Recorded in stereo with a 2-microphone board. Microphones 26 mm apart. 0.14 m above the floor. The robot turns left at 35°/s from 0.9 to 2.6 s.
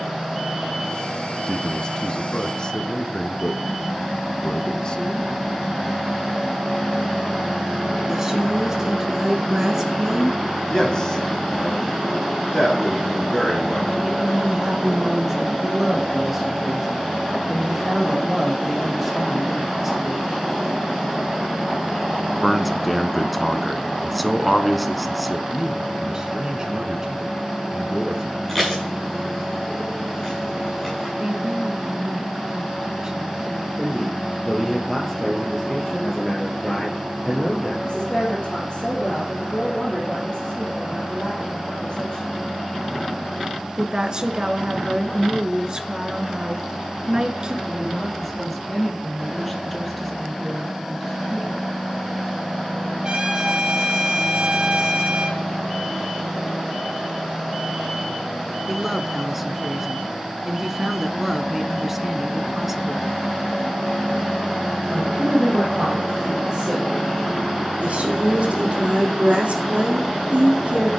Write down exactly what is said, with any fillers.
Deaconess Tusa Buck said anything but, what did it say? It's used into a breastplate? Yes. That would do very well. They only have the knowledge of love in this situation. When they found out love, they understand what it has to be. Burns a damn good talker. It's so obviously sincere. You have a strange mother to me. And Dorothy. Indeed, though he did not spare the distinction as a matter of pride, and no doubt. Missus Bevan talked so well that the boy wondered why Missus Hickle might be lacking in conversation. With that Sir Galahad heard Amelia's cry on high. Knight Kicking did not discuss anything of which the justice of the peace could be disputed. He loved Allison Fraser, and he found that love made understanding impossible. Well, who do we want Olive to consider? Is she used into a breastplate? He cared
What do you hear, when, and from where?
1.5 s a man speaking: 125° left, 1.2 m; by 5.3 s 85° left, 1.2 m
8.1 s a woman speaking: 20° right (ahead or behind), 1.2 m
10.7 s a man speaking: 30° left (ahead or behind), 6 m
14.0 s a woman speaking: 15° right (ahead or behind), 1.9 m
15.6 s a man speaking: 10° right (ahead or behind), 5.5 m
22.4 s a man speaking: centre (ahead or behind), 1.0 m
25.5 s a man speaking: 25° right (ahead or behind), 1.3 m
28.5 s dishes clattering: 10° left (ahead or behind), 9.5 m
31.2 s a woman speaking: 25° right (ahead or behind), 1.4 m
33.8 s a man speaking: 10° left (ahead or behind), 2.5 m
37.8 s a woman speaking: 20° left (ahead or behind), 4.5 m
43.8 s a woman speaking: 35° right (ahead or behind), 1.5 m
47.6 s a woman speaking: 10° left (ahead or behind), 3.5 m
53.0 s a trumpet: 40° right (ahead or behind), 2.5 m
58.7 s a man speaking: 10° right (ahead or behind), 1.1 m
64.9 s a man speaking: 20° right (ahead or behind), 6 m
67.8 s a woman speaking: 55° right (ahead or behind), 4.5 m